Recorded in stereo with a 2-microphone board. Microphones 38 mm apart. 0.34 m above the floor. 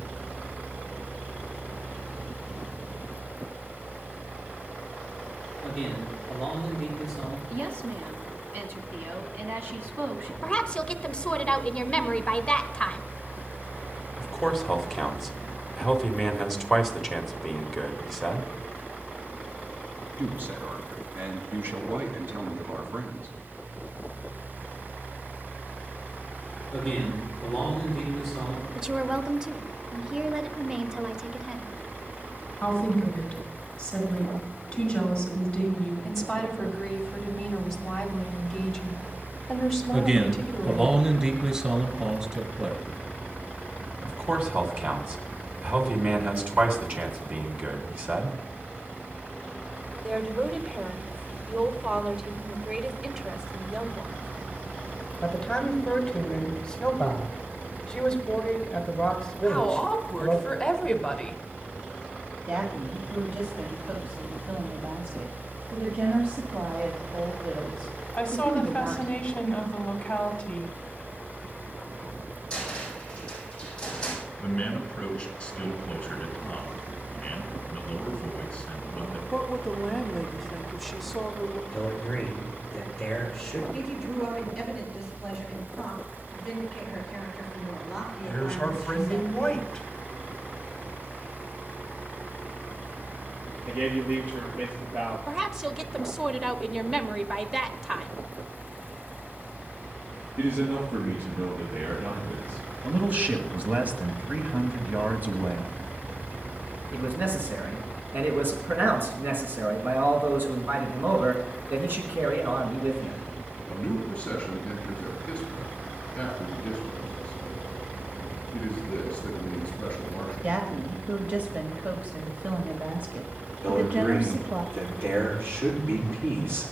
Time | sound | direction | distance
5.6 | a man speaking | centre (ahead or behind) | 7.5 m
7.5 | a woman speaking | 65° right (ahead or behind) | 2.5 m
10.4 | a woman speaking | 25° left (ahead or behind) | 0.9 m
14.2 | a man speaking | centre (ahead or behind) | 1.6 m
20.2 | a man speaking | 70° right (ahead or behind) | 3 m
26.7 | a man speaking | 5° left (ahead or behind) | 9.5 m
28.8 | a woman speaking | 20° right (ahead or behind) | 0.9 m
32.6 | a woman speaking | 25° left (ahead or behind) | 5.5 m
36.0 | a woman speaking | 5° left (ahead or behind) | 2 m
39.9 | a man speaking | 25° right (ahead or behind) | 3 m
44.0 | a man speaking | 50° right (ahead or behind) | 4 m
50.0 | a woman speaking | 20° right (ahead or behind) | 1.1 m
55.2 | a man speaking | 20° left (ahead or behind) | 1.6 m
59.5 | a woman speaking | 20° left (ahead or behind) | 1.2 m
62.5 | a woman speaking | 55° right (ahead or behind) | 1.8 m
68.1 | a woman speaking | 30° left (ahead or behind) | 2.5 m
72.5 | a cupboard door | 20° left (ahead or behind) | 8 m
74.4 | a man speaking | 30° left (ahead or behind) | 4 m
79.3 | a woman speaking | 5° left (ahead or behind) | 1.0 m
81.7 | a man speaking | 10° left (ahead or behind) | 5.5 m
83.7 | a woman speaking | 10° right (ahead or behind) | 7 m
88.2 | a man speaking | 20° left (ahead or behind) | 2.5 m
93.7 | a man speaking | 45° right (ahead or behind) | 7 m
95.3 | a woman speaking | 10° right (ahead or behind) | 1.0 m
100.4 | a man speaking | 70° right (ahead or behind) | 6 m
102.8 | a man speaking | 45° right (ahead or behind) | 1.6 m
106.9 | a man speaking | 60° right (ahead or behind) | 4 m
113.7 | a man speaking | 30° left (ahead or behind) | 6 m
120.4 | a woman speaking | 50° right (ahead or behind) | 1.3 m
123.6 | a man speaking | 85° right | 9 m